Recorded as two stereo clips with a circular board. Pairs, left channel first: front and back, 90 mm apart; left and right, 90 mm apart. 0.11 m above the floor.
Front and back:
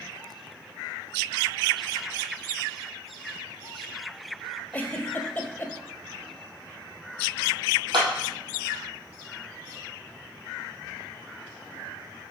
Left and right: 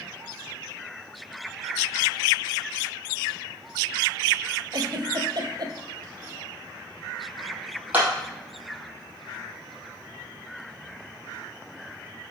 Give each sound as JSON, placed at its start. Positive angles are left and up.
{"t": 4.7, "sound": "a giggle", "azimuth_deg": -70, "distance_m": 1.5}
{"t": 7.9, "sound": "a clap", "azimuth_deg": -160, "distance_m": 3.0}